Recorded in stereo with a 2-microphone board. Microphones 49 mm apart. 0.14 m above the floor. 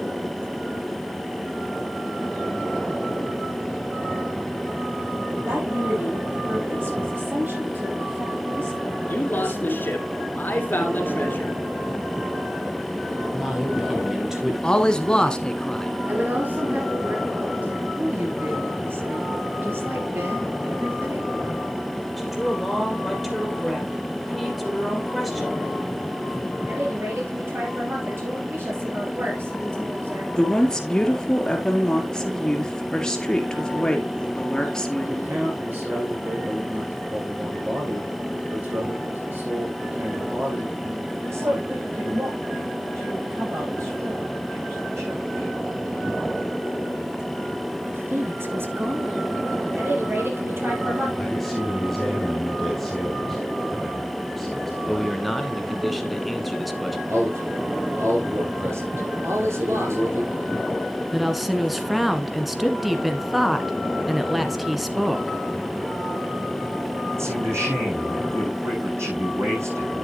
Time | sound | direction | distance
5.5 | a woman speaking | 50° right (ahead or behind) | 5.5 m
9.1 | a man speaking | 45° left (ahead or behind) | 2.5 m
13.3 | a woman speaking | 10° right (ahead or behind) | 3.5 m
14.6 | a man speaking | 15° left (ahead or behind) | 1.1 m
16.1 | a woman speaking | 40° right (ahead or behind) | 2 m
17.9 | a woman speaking | 50° right (ahead or behind) | 3.5 m
22.2 | a woman speaking | 10° right (ahead or behind) | 3.5 m
26.7 | a woman speaking | 55° right (ahead or behind) | 3 m
30.3 | a woman speaking | 15° left (ahead or behind) | 2.5 m
35.1 | a man speaking | 45° right (ahead or behind) | 5.5 m
41.2 | a woman speaking | 70° right (ahead or behind) | 7.5 m
47.9 | a woman speaking | 55° right (ahead or behind) | 2 m
49.8 | a woman speaking | 55° right (ahead or behind) | 3.5 m
51.2 | a man speaking | 5° left (ahead or behind) | 4 m
54.9 | a man speaking | centre (ahead or behind) | 1.4 m
57.1 | a man speaking | 70° right (ahead or behind) | 4.5 m
59.2 | a man speaking | 70° right (ahead or behind) | 4 m
61.1 | a woman speaking | centre (ahead or behind) | 1.2 m
67.2 | a man speaking | 80° right | 9 m